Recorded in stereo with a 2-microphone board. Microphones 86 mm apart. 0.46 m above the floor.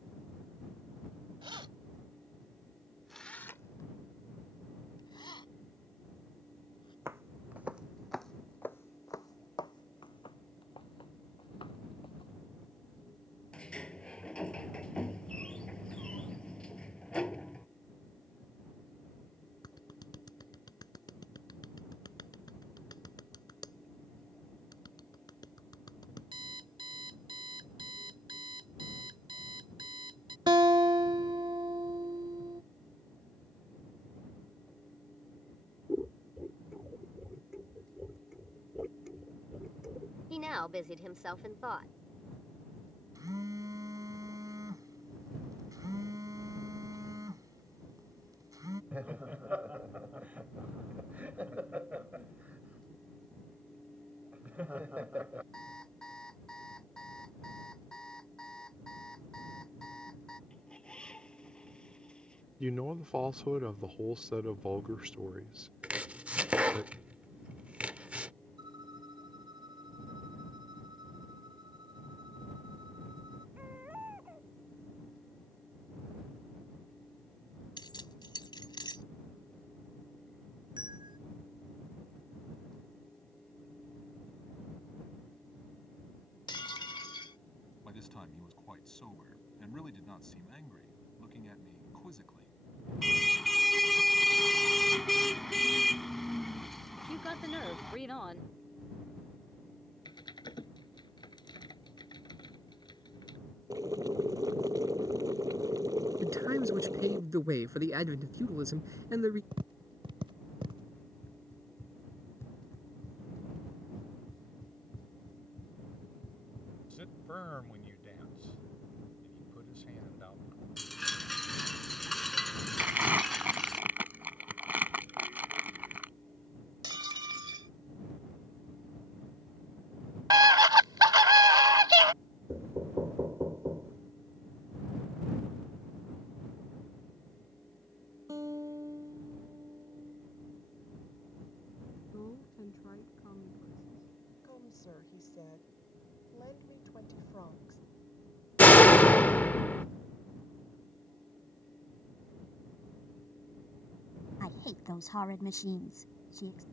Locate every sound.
1.4 s keys jangling: 70° right (ahead or behind); by 7.0 s 70° left (ahead or behind)
7.0 s footsteps: 30° right (ahead or behind); by 12.3 s 85° left
13.5 s a sliding door: 10° left (ahead or behind)
19.6 s a clap: 50° left (ahead or behind)
26.3 s an alarm clock: 65° right (ahead or behind)
30.5 s a guitar: 60° right (ahead or behind)
35.9 s scissors: 5° right (ahead or behind)
40.3 s a woman speaking: 5° right (ahead or behind)
43.1 s a phone buzzing: 45° right (ahead or behind)
48.9 s laughter: 20° right (ahead or behind)
55.5 s an alarm clock: 10° left (ahead or behind)
60.5 s a bird: 10° left (ahead or behind)
62.6 s a man speaking: 10° right (ahead or behind)
65.8 s chopping: 15° right (ahead or behind)
68.6 s a violin: 55° right (ahead or behind)
73.6 s a baby crying: 20° right (ahead or behind)
77.8 s keys jangling: 60° left (ahead or behind)
80.8 s a bell: 60° right (ahead or behind)
86.5 s dishes clattering: 60° left (ahead or behind)
87.8 s a man speaking: 5° left (ahead or behind)
93.0 s a car horn: centre (ahead or behind)
97.0 s a woman speaking: 5° left (ahead or behind)
100.0 s typing on a keyboard: 60° left (ahead or behind)
103.7 s boiling: 45° right (ahead or behind)
106.2 s a man speaking: 35° right (ahead or behind)
109.5 s tapping: 70° right (ahead or behind)
111.0 s running footsteps: 20° left (ahead or behind); by 116.7 s 75° left (ahead or behind)
116.9 s a man speaking: 15° left (ahead or behind)
120.8 s a chime: centre (ahead or behind)
122.8 s crumpling: 20° right (ahead or behind)
126.8 s dishes clattering: 60° right (ahead or behind)
130.3 s a scream: 50° right (ahead or behind)
132.5 s knocking: 30° right (ahead or behind)
138.3 s a guitar: 35° right (ahead or behind)
142.1 s a woman speaking: 40° left (ahead or behind)
144.4 s a woman speaking: 45° left (ahead or behind)
148.6 s a door slam: 20° left (ahead or behind)
154.4 s a woman speaking: 40° left (ahead or behind)